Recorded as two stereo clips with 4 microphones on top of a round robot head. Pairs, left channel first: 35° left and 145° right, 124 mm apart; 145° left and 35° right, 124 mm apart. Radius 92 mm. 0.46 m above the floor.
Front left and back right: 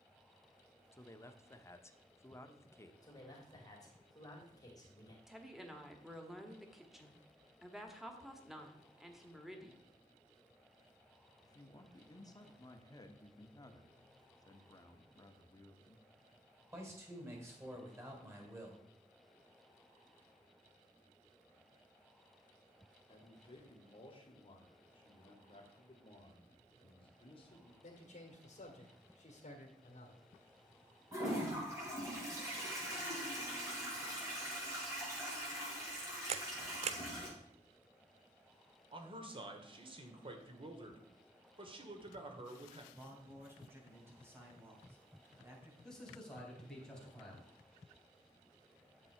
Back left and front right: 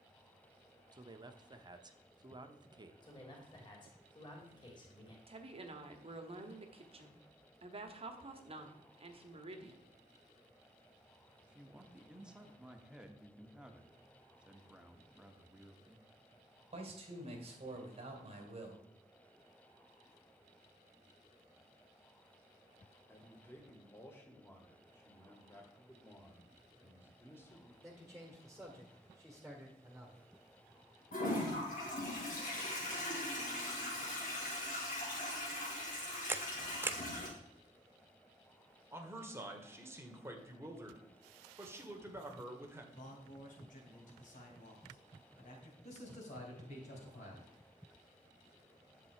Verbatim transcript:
Till they left the hats, flew out of the cave. Till they left the hats, flew out of the case and began. Tabby and I were alone in the kitchen, about half past nine, anti-meridian. If you want the inside of my head, you can have it, said Brown, rather wearily. Twice two makes four without my will. Having taken all she wanted, she went back to the barn. Then to change the subject, she started another. On her side, she seemed quite bewildered, but she looked about her with ha- lawnmowers were driven into the sidewalk. But after this was decided to be justifiable.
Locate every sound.
0.9 s a man speaking: 15° right, 0.9 m
3.0 s a man speaking: 95° left, 2.5 m
5.3 s a woman speaking: 55° right, 1.5 m
11.4 s a man speaking: 40° left, 1.3 m
16.7 s a man speaking: 75° right, 2.5 m
23.1 s a man speaking: 75° left, 2 m
27.8 s a man speaking: 50° left, 1.7 m
31.1 s a toilet flushing: 150° left, 3.5 m
36.3 s a camera shutter: 110° right, 0.5 m
38.9 s a man speaking: 105° right, 1.7 m
43.0 s a man speaking: 145° left, 2.5 m
45.8 s a man speaking: 120° left, 3.5 m